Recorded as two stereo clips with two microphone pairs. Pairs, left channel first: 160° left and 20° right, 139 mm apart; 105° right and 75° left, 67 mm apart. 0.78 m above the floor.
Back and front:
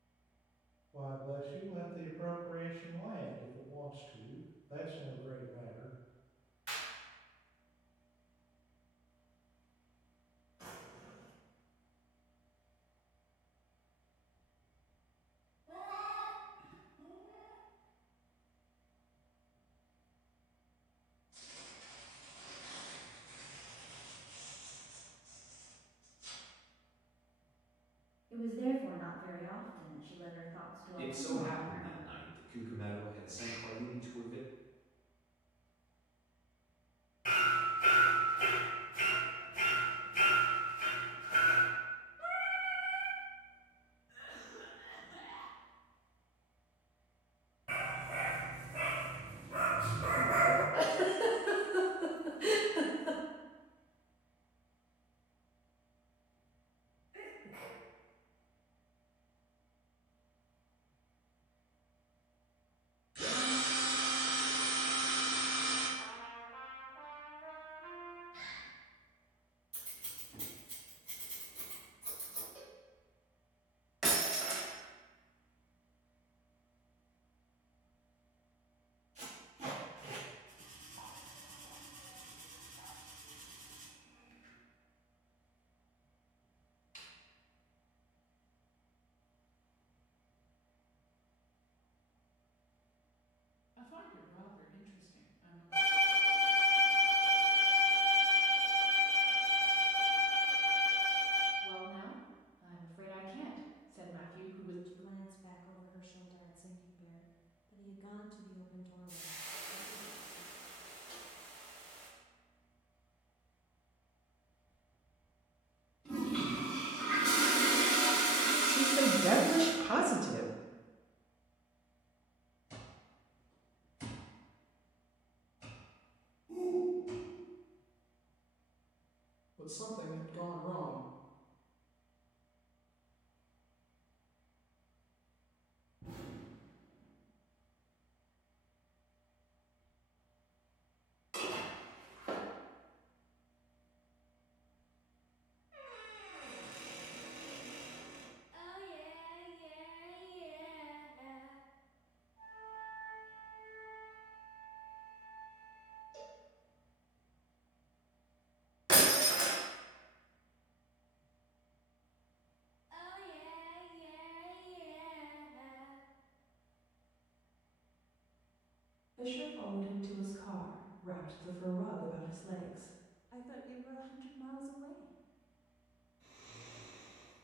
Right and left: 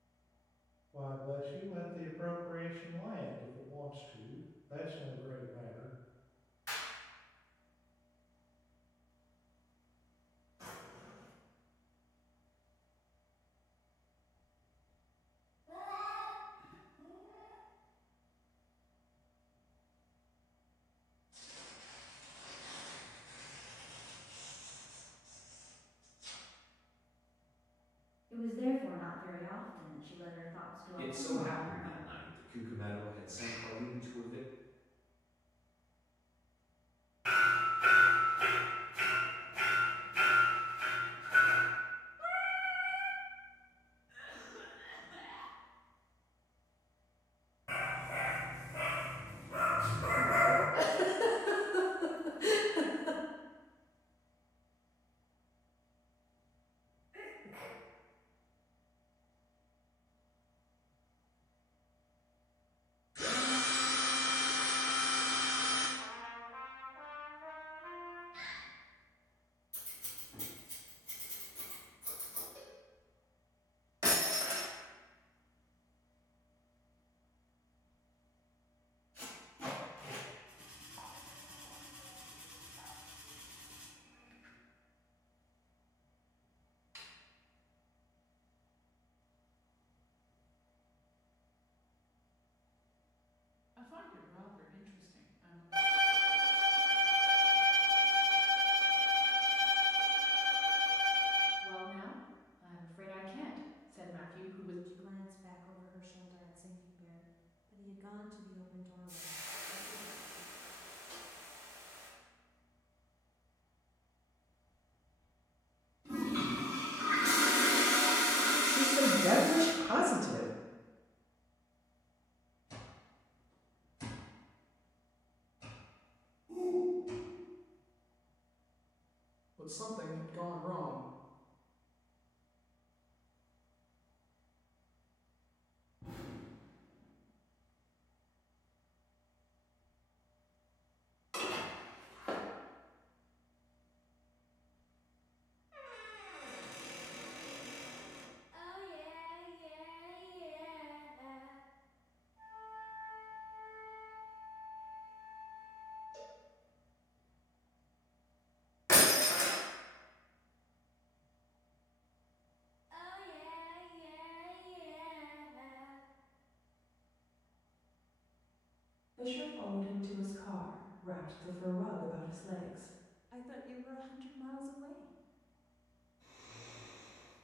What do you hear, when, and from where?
0.9 s a man speaking: 10° left, 1.4 m
6.7 s a clap: 65° right, 1.8 m
10.6 s a drawer: 45° left, 0.9 m
15.7 s a cat meowing: 70° right, 1.7 m
21.3 s tearing paper: 85° right, 2.0 m
28.3 s a woman speaking: 50° right, 1.7 m
31.0 s a man speaking: 65° left, 1.6 m
33.4 s a bird: 5° left, 1.3 m
37.2 s hammering: 155° left, 0.7 m
42.2 s singing: 65° left, 1.2 m
44.1 s a cough: 165° right, 0.7 m
47.7 s a dog barking: 70° right, 1.3 m
50.7 s a giggle: 105° right, 0.6 m
57.1 s a sneeze: 20° left, 0.6 m
63.1 s a drill: 75° right, 1.8 m
66.0 s a trumpet: 60° left, 1.0 m
68.3 s a bird: 5° right, 0.8 m
69.7 s scissors: 65° right, 2.0 m
72.5 s a cowbell: 55° left, 0.8 m
74.0 s breaking glass: 70° left, 0.9 m
79.2 s tape being pulled: 45° right, 1.5 m
80.5 s cutlery clinking: 5° right, 0.5 m
87.0 s a snare drum: 130° left, 0.8 m
93.8 s a woman speaking: 145° left, 0.8 m
95.7 s a violin: 90° left, 0.5 m
101.6 s a woman speaking: 15° right, 0.8 m
104.8 s a woman speaking: 115° left, 0.6 m
109.1 s frying: 80° left, 0.8 m
111.1 s a snare drum: 110° left, 1.4 m
116.0 s a toilet flushing: 75° left, 1.0 m
118.7 s a woman speaking: 65° left, 0.5 m
122.7 s an alarm clock: 90° right, 1.7 m
126.5 s a shout: 90° left, 1.1 m
129.6 s a woman speaking: 135° left, 0.6 m
136.0 s an explosion: 20° right, 1.5 m
141.3 s dishes clattering: 25° right, 1.0 m
145.7 s a squeak: 20° right, 0.6 m
148.5 s singing: 55° right, 1.5 m
152.4 s a flute: 20° left, 1.2 m
156.1 s a cowbell: 95° left, 0.9 m
158.9 s breaking glass: 70° right, 1.1 m
162.9 s singing: 40° left, 0.9 m
169.2 s a woman speaking: 80° right, 1.9 m
173.3 s a woman speaking: 175° left, 0.5 m
176.2 s snoring: 75° right, 1.9 m